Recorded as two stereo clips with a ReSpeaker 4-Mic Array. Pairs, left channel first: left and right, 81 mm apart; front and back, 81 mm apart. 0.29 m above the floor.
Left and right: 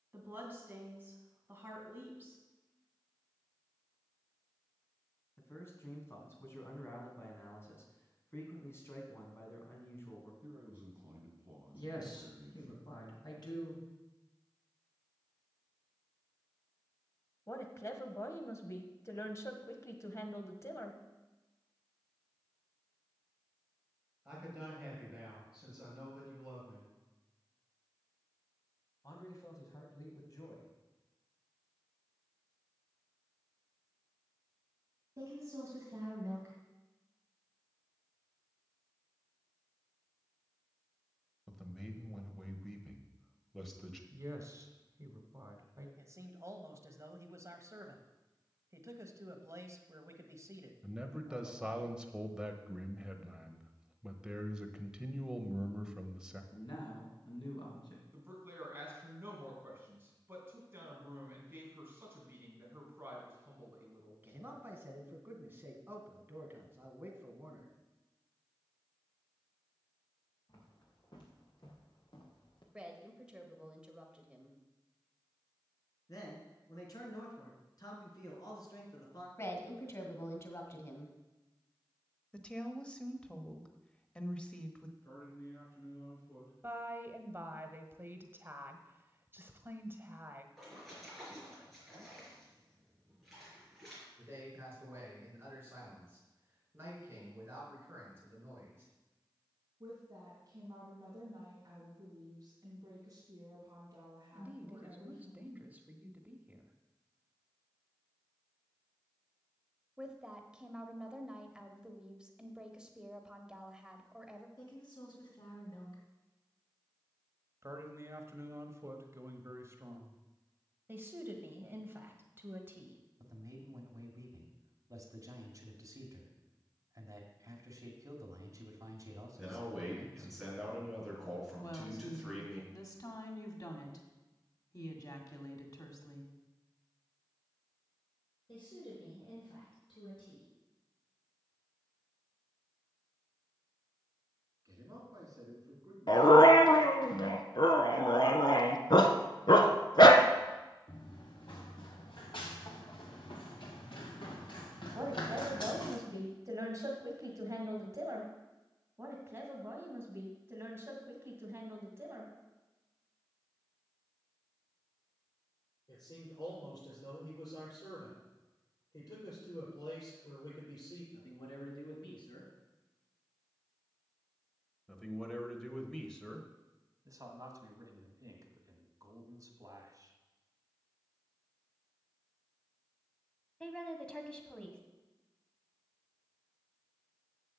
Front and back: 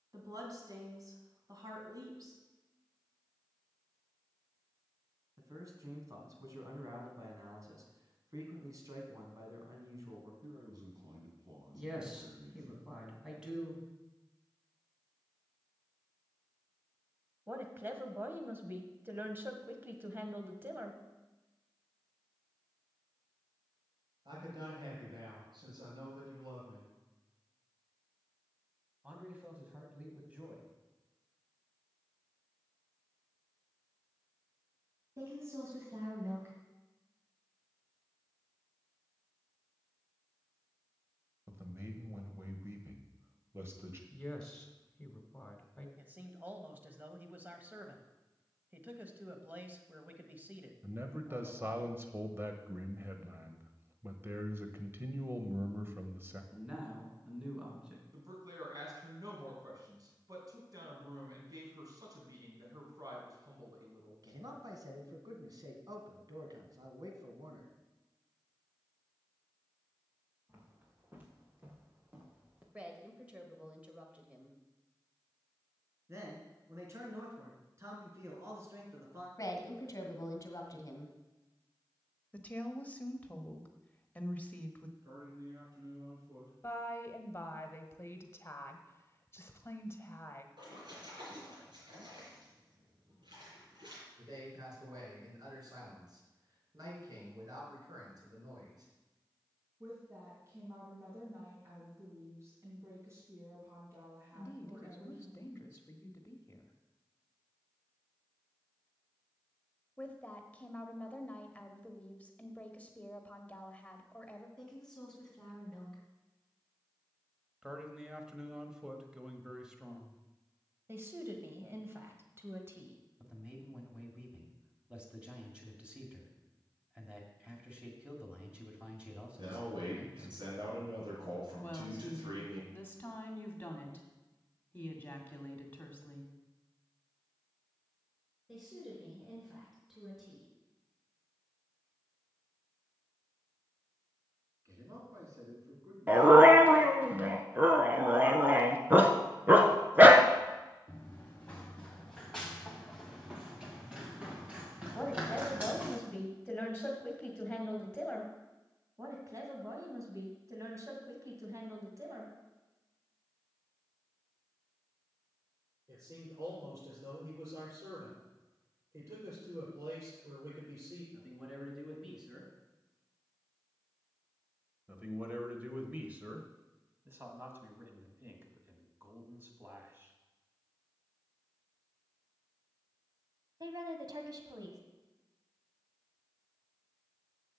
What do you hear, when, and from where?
0.1 s a woman speaking: 150° right, 3 m
5.4 s a man speaking: 145° left, 2.5 m
10.4 s a man speaking: 160° right, 2.5 m
11.7 s a woman speaking: 100° left, 3 m
17.5 s a woman speaking: 125° left, 1.4 m
24.2 s a man speaking: 170° right, 6.5 m
29.0 s a man speaking: 115° left, 2.0 m
35.2 s a woman speaking: 135° right, 2.5 m
41.5 s a man speaking: 175° left, 1.5 m
44.1 s a woman speaking: 75° right, 1.4 m
46.0 s a man speaking: 120° right, 1.3 m
50.8 s a man speaking: 160° right, 1.1 m
56.5 s a man speaking: 100° left, 3.5 m
58.1 s a man speaking: 150° right, 3 m
64.2 s a man speaking: 155° right, 2.0 m
70.5 s footsteps: 120° left, 4 m; by 72.6 s 110° left, 3 m
72.7 s a woman speaking: 145° right, 1.5 m
76.1 s a man speaking: 125° left, 3.5 m
79.4 s a woman speaking: 40° left, 2.0 m
82.3 s a woman speaking: 35° left, 1.0 m
85.0 s a man speaking: 145° left, 4.5 m
86.6 s a woman speaking: 40° right, 1.2 m
90.6 s a splash: straight behind, 5 m
94.2 s a man speaking: 150° right, 4.5 m
99.8 s a woman speaking: 135° right, 3 m
104.3 s a woman speaking: 30° right, 1.0 m
110.0 s a woman speaking: 30° right, 1.3 m
114.6 s a woman speaking: 85° left, 3 m
117.6 s a man speaking: 105° right, 1.3 m
120.9 s a woman speaking: 140° right, 1.6 m
123.2 s a man speaking: 110° right, 2 m
129.4 s a man speaking: straight behind, 4.5 m
131.6 s a woman speaking: 60° left, 2.0 m
138.5 s a woman speaking: 95° left, 4 m
144.7 s a man speaking: 135° right, 3.5 m
146.1 s a dog barking: 115° left, 1.0 m
150.9 s running footsteps: 65° left, 1.7 m; by 155.9 s 110° left, 4 m
154.9 s a woman speaking: 75° right, 1.8 m
159.0 s a woman speaking: 145° right, 2.5 m
165.9 s a man speaking: 130° left, 6.5 m
171.1 s a man speaking: 100° left, 3.5 m
174.9 s a man speaking: 160° left, 1.2 m
177.1 s a man speaking: 125° right, 1.7 m
183.6 s a woman speaking: 165° left, 1.7 m